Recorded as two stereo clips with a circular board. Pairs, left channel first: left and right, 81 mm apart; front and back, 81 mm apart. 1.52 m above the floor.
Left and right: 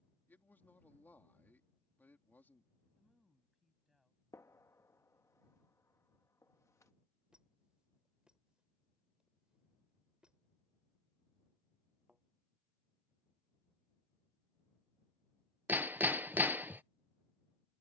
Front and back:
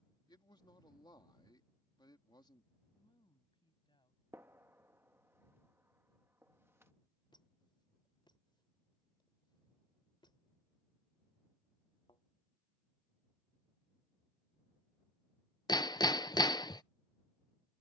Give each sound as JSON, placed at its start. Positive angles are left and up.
{"t": 0.3, "sound": "a man speaking", "azimuth_deg": 25}
{"t": 3.0, "sound": "a woman speaking", "azimuth_deg": 0}
{"t": 4.3, "sound": "a gunshot", "azimuth_deg": 130}
{"t": 7.3, "sound": "a squeak", "azimuth_deg": -10}
{"t": 12.1, "sound": "a thud", "azimuth_deg": -10}
{"t": 15.7, "sound": "hammering", "azimuth_deg": -25}